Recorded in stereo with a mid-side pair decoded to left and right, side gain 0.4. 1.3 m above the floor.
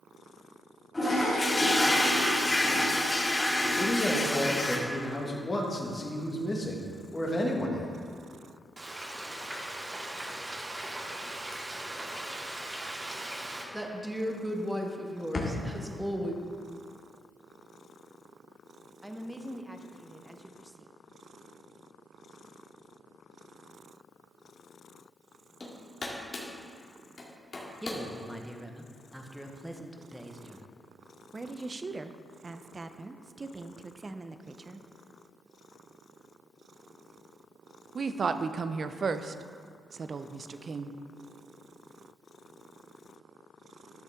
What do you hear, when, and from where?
0.9 s a toilet flushing: 15° left, 4 m
3.8 s a man speaking: 25° left, 2.0 m
8.8 s frying: 25° right, 1.7 m
13.7 s a woman speaking: 10° right, 1.5 m
15.3 s a thud: 40° left, 1.7 m
19.0 s a woman speaking: 5° right, 1.0 m
25.6 s hammering: 40° left, 2 m
27.8 s a man speaking: straight ahead, 1.2 m
31.3 s a woman speaking: 30° right, 0.6 m
38.0 s a woman speaking: 45° right, 0.6 m